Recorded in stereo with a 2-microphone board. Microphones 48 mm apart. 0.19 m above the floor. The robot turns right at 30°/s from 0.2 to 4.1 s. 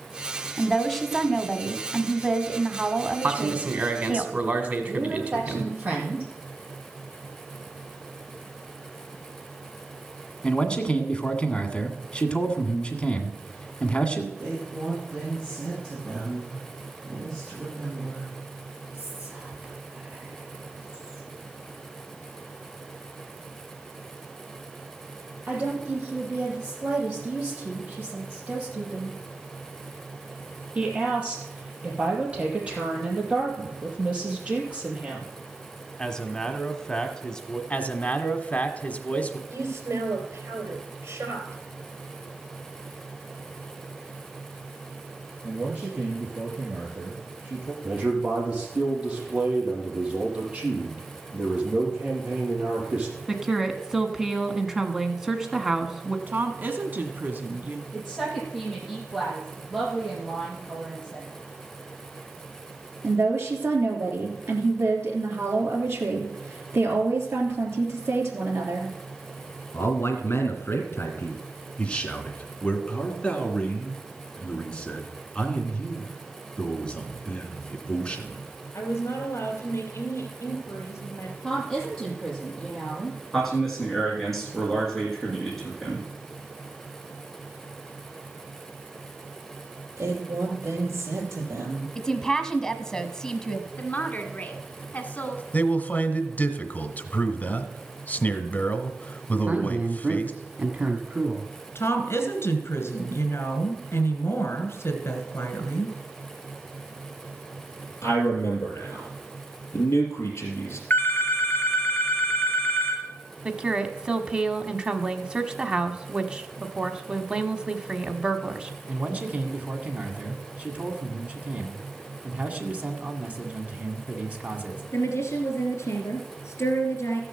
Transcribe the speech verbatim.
And though she saw nobody, and he lived in the hollow of a tree, haughtiness and arrogance were largely attributed to him. Friend. And when she came before King Arthur, she told from whom she came, and how she... They what then said to them was to remember. I don't think he would be of the slightest use to you, she said, still stooping. He asked if I would take a turn in the garden with Missus Jewkes and him. As a matter of fact, his voice. As a matter of fact, his voice. You smell of powder, shot. And once she came before King Arthur, she told. Measured by the skill displayed and the result achieved, there is no campaign in our history. The curate, still pale and trembling, searched the house. With Tom isn't in prison. You... Its second theme in E flat is lovely in line, color, and setting. And though she saw nobody, and he lived in the hollow of a tree, they always found plenty to say to one another. All white men afraid, Typee, he shouted. Where art thou, Ring? And the ring said, I am here, though I was on the bed of the ocean. I was not allowed to make any inquiries in my... Tom isn't in prison, you know. Haughtiness and arrogance were largely attributed to him. They what then said to them. Its impassioned episodes seem to have... The modern rape has sold... They will find it difficult to prove that, sneered Beryl, with a white face. And turned cruel. Tom isn't in prison, you know, anymore, said Beth quietly. I remember now. The new creature used... The curate, still pale and trembling, searched the house, which, of course, was blamelessly free of burglars. And when she came before King Arthur, she told from whom she came, and how she was sent on message unto him for these causes. The magician was in the chamber, stirring the giant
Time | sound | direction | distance
0.6 | a woman speaking | 5° left (ahead or behind) | 1.1 m
3.2 | a man speaking | 30° right (ahead or behind) | 1.8 m
4.9 | a woman speaking | 30° right (ahead or behind) | 5.5 m
10.4 | a man speaking | 20° left (ahead or behind) | 1.7 m
14.4 | a woman speaking | 15° right (ahead or behind) | 9.5 m
18.9 | whispering | 30° right (ahead or behind) | 4.5 m
25.5 | a woman speaking | 30° right (ahead or behind) | 6.5 m
30.8 | a woman speaking | 25° right (ahead or behind) | 4.5 m
36.0 | a man speaking | 15° left (ahead or behind) | 1.1 m
37.7 | a man speaking | 25° left (ahead or behind) | 1.2 m
39.5 | a woman speaking | 70° right (ahead or behind) | 3.5 m
45.4 | a man speaking | 30° right (ahead or behind) | 3 m
47.8 | a man speaking | 30° right (ahead or behind) | 5 m
53.3 | a woman speaking | 10° right (ahead or behind) | 1.4 m
56.3 | a woman speaking | 40° right (ahead or behind) | 1.3 m
57.9 | a woman speaking | 5° right (ahead or behind) | 6.5 m
63.0 | a woman speaking | 60° right (ahead or behind) | 3 m
69.7 | a man speaking | 50° left (ahead or behind) | 2 m
71.8 | a man speaking | 15° left (ahead or behind) | 2.5 m
78.7 | a woman speaking | 50° left (ahead or behind) | 2.5 m
81.4 | a woman speaking | centre (ahead or behind) | 6.5 m
83.3 | a man speaking | 5° left (ahead or behind) | 8.5 m
90.0 | a woman speaking | 75° right (ahead or behind) | 3.5 m
92.0 | a woman speaking | 10° left (ahead or behind) | 1.1 m
93.8 | a woman speaking | 30° left (ahead or behind) | 1.9 m
95.5 | a man speaking | 35° left (ahead or behind) | 1.1 m
99.3 | a man speaking | 30° right (ahead or behind) | 1.2 m
101.8 | a woman speaking | 55° left (ahead or behind) | 2.5 m
108.0 | a man speaking | 55° left (ahead or behind) | 3 m
110.9 | a phone ringing | 35° left (ahead or behind) | 2.5 m
113.5 | a woman speaking | 20° right (ahead or behind) | 1.1 m
118.9 | a man speaking | 35° right (ahead or behind) | 2.0 m
124.9 | a woman speaking | 65° left (ahead or behind) | 3 m